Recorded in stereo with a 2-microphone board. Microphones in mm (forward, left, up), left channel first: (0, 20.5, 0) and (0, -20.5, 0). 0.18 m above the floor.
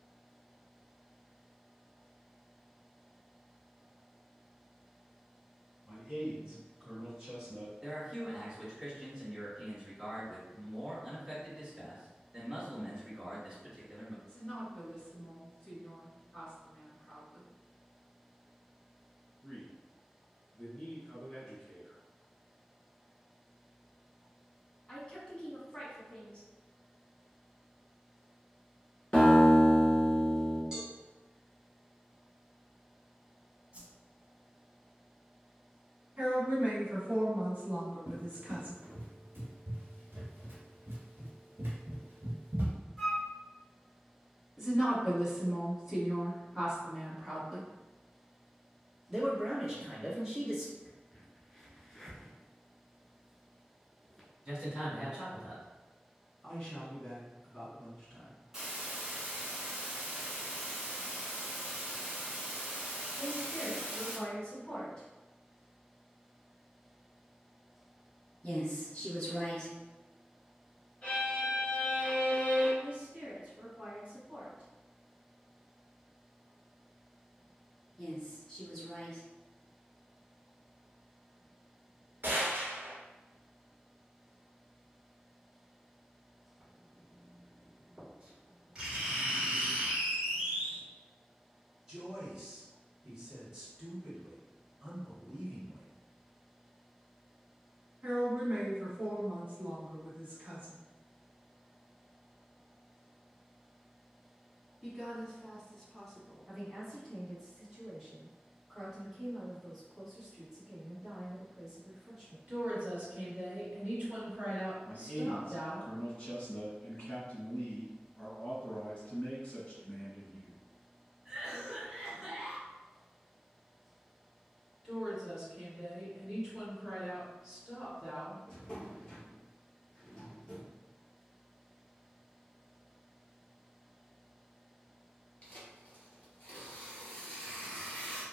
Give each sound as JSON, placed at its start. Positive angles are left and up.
{"t": 5.8, "sound": "a man speaking", "side_deg": -15, "distance_m": 1.8}
{"t": 7.8, "sound": "a man speaking", "side_deg": -25, "distance_m": 1.4}
{"t": 14.2, "sound": "a woman speaking", "side_deg": 15, "distance_m": 2.0}
{"t": 19.4, "sound": "a man speaking", "side_deg": 25, "distance_m": 1.3}
{"t": 24.9, "sound": "a woman speaking", "side_deg": 30, "distance_m": 1.2}
{"t": 29.1, "sound": "a guitar", "side_deg": 25, "distance_m": 1.2}
{"t": 30.7, "sound": "a cowbell", "side_deg": -20, "distance_m": 0.9}
{"t": 33.7, "sound": "a whoosh", "side_deg": -35, "distance_m": 0.5}
{"t": 36.2, "sound": "a woman speaking", "side_deg": -40, "distance_m": 1.7}
{"t": 38.1, "sound": "a cupboard door", "side_deg": -65, "distance_m": 1.0}
{"t": 43.0, "sound": "a flute", "side_deg": 10, "distance_m": 1.4}
{"t": 44.6, "sound": "a woman speaking", "side_deg": -5, "distance_m": 1.3}
{"t": 49.1, "sound": "a man speaking", "side_deg": -5, "distance_m": 1.6}
{"t": 50.9, "sound": "a crack", "side_deg": 10, "distance_m": 0.7}
{"t": 54.5, "sound": "a man speaking", "side_deg": -15, "distance_m": 1.9}
{"t": 56.4, "sound": "a man speaking", "side_deg": 20, "distance_m": 1.5}
{"t": 58.5, "sound": "a hiss", "side_deg": -10, "distance_m": 1.1}
{"t": 63.2, "sound": "a woman speaking", "side_deg": 25, "distance_m": 1.1}
{"t": 68.4, "sound": "a woman speaking", "side_deg": 25, "distance_m": 1.1}
{"t": 71.0, "sound": "a violin", "side_deg": 30, "distance_m": 1.9}
{"t": 72.8, "sound": "a woman speaking", "side_deg": -35, "distance_m": 1.3}
{"t": 78.0, "sound": "a woman speaking", "side_deg": 10, "distance_m": 1.3}
{"t": 82.2, "sound": "a gunshot", "side_deg": -60, "distance_m": 1.0}
{"t": 86.6, "sound": "writing", "side_deg": -15, "distance_m": 1.9}
{"t": 91.9, "sound": "a man speaking", "side_deg": -15, "distance_m": 1.8}
{"t": 98.0, "sound": "a woman speaking", "side_deg": -35, "distance_m": 1.3}
{"t": 104.8, "sound": "a woman speaking", "side_deg": 10, "distance_m": 1.3}
{"t": 106.5, "sound": "a woman speaking", "side_deg": -10, "distance_m": 1.2}
{"t": 112.5, "sound": "a woman speaking", "side_deg": -45, "distance_m": 1.4}
{"t": 114.8, "sound": "a man speaking", "side_deg": 35, "distance_m": 1.5}
{"t": 121.2, "sound": "a cough", "side_deg": -10, "distance_m": 2.0}
{"t": 124.8, "sound": "a woman speaking", "side_deg": -5, "distance_m": 1.9}
{"t": 128.5, "sound": "a drawer", "side_deg": 20, "distance_m": 1.3}
{"t": 135.4, "sound": "tearing paper", "side_deg": 35, "distance_m": 1.5}